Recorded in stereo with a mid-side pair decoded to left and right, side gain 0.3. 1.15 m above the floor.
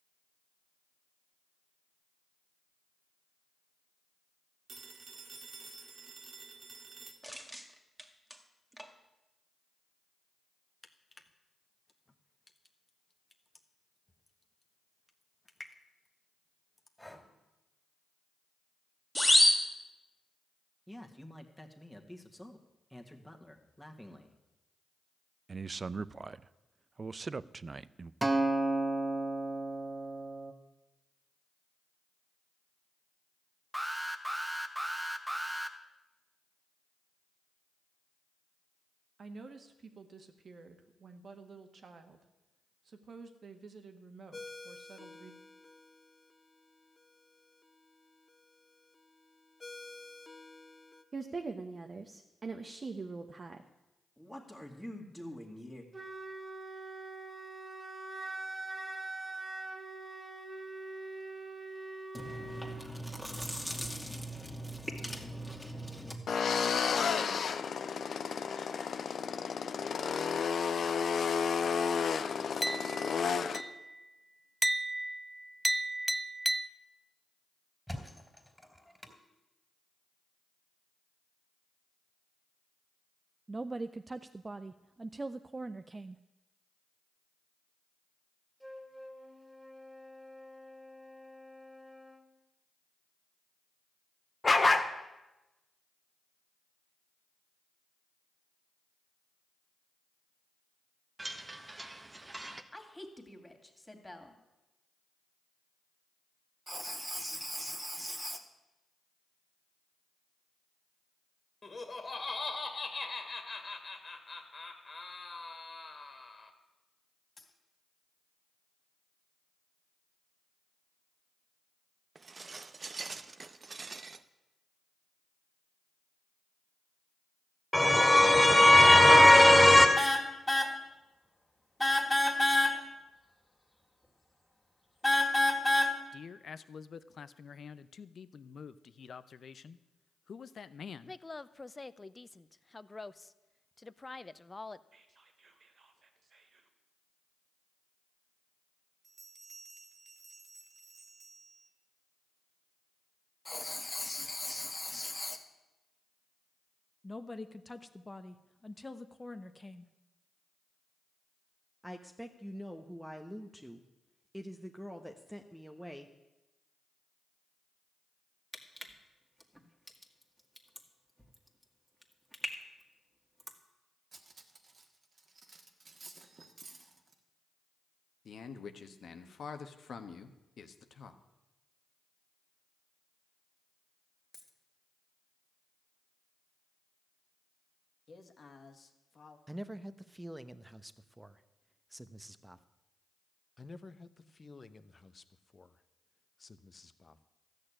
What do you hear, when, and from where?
4.7 s a phone ringing: 55° right, 2 m
7.2 s crushing: 15° right, 2 m
10.8 s crushing: 25° left, 1.4 m
17.0 s breathing: 5° left, 3 m
19.1 s a siren: 10° left, 3 m
20.9 s a man speaking: 5° left, 2.0 m
25.5 s a man speaking: 45° right, 0.5 m
28.2 s a guitar: 20° right, 1.3 m
33.7 s an alarm: 15° right, 1.4 m
39.2 s a woman speaking: 60° right, 1.6 m
44.3 s a ringtone: 30° left, 1.4 m
51.1 s a woman speaking: 50° right, 1.0 m
54.2 s a man speaking: straight ahead, 2 m
55.9 s a flute: 35° right, 1.4 m
62.1 s chewing: 5° right, 2 m
66.3 s a drill: 65° left, 0.7 m
72.6 s a clink: 15° right, 0.5 m
77.9 s a thud: straight ahead, 3 m
83.5 s a woman speaking: 30° right, 0.5 m
88.6 s a flute: 10° right, 2.5 m
94.4 s a dog barking: 30° left, 1.6 m
101.2 s a chime: 25° right, 1.2 m
102.7 s a woman speaking: 10° left, 2.5 m
106.7 s writing: 15° right, 1.6 m
111.6 s laughter: 35° left, 2 m
117.4 s a dropped coin: 30° left, 2.5 m
122.2 s dishes clattering: 50° right, 0.7 m
127.7 s a car horn: 5° left, 3 m
130.0 s a car horn: 10° left, 2.5 m
136.1 s a man speaking: 60° left, 0.6 m
141.1 s a woman speaking: 25° left, 0.7 m
144.9 s whispering: 60° right, 2 m
149.0 s a bell: 60° right, 1.7 m
153.4 s writing: 20° left, 1.5 m
157.0 s a woman speaking: 20° left, 1.0 m
161.8 s a woman speaking: 5° right, 1.0 m
168.5 s crushing: 5° right, 2 m
174.1 s cutlery clinking: 55° right, 1.5 m
178.2 s a man speaking: 65° left, 1.2 m
184.3 s a dropped coin: 15° left, 2.0 m
188.1 s a man speaking: 55° left, 1.7 m
189.5 s a man speaking: 15° right, 0.9 m
193.6 s a man speaking: 35° left, 1.0 m